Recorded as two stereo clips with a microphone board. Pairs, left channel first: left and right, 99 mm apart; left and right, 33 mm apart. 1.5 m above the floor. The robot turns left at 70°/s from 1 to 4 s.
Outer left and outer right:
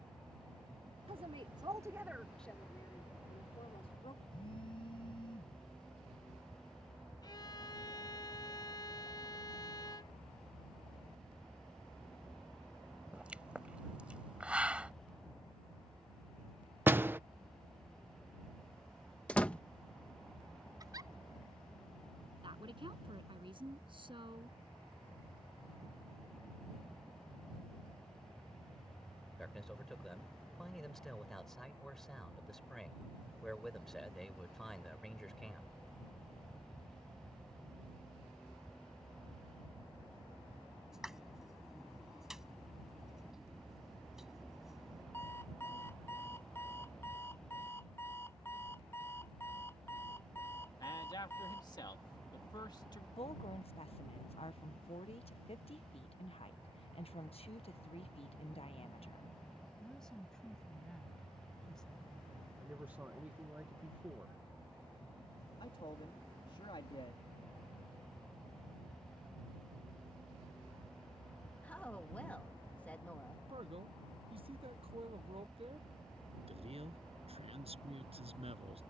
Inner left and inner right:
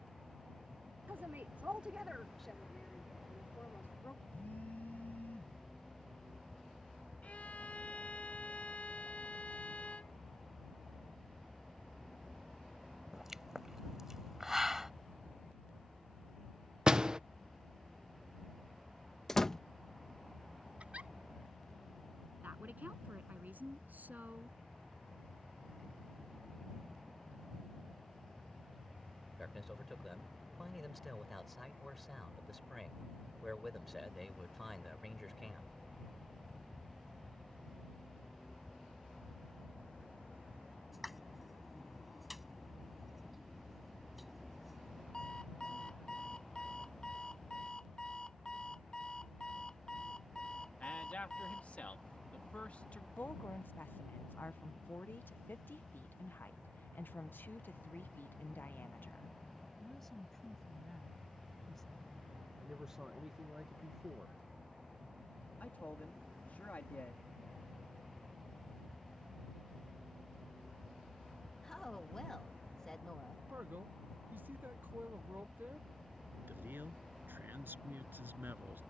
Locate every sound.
1.1 s a woman speaking: 85° right; by 4.2 s 60° left (ahead or behind)
4.3 s a phone buzzing: 60° left (ahead or behind)
7.2 s a violin: 40° left (ahead or behind)
13.1 s a pop: 10° right (ahead or behind)
16.9 s a door slam: 20° right (ahead or behind)
19.3 s a door slam: 15° left (ahead or behind)
20.8 s a giggle: 40° right (ahead or behind)
22.4 s a woman speaking: 55° right (ahead or behind)
29.4 s a man speaking: 5° left (ahead or behind)
35.6 s an explosion: 10° left (ahead or behind)
40.9 s a pop: 5° right (ahead or behind)
45.1 s an alarm clock: 25° left (ahead or behind)
50.8 s a man speaking: 45° left (ahead or behind)
53.2 s a woman speaking: 80° left
59.8 s a woman speaking: 5° left (ahead or behind)
62.6 s a man speaking: 20° right (ahead or behind)
65.6 s a man speaking: 60° left (ahead or behind)
71.6 s a woman speaking: 15° left (ahead or behind)
73.5 s a man speaking: 70° right (ahead or behind)
76.5 s a man speaking: 85° right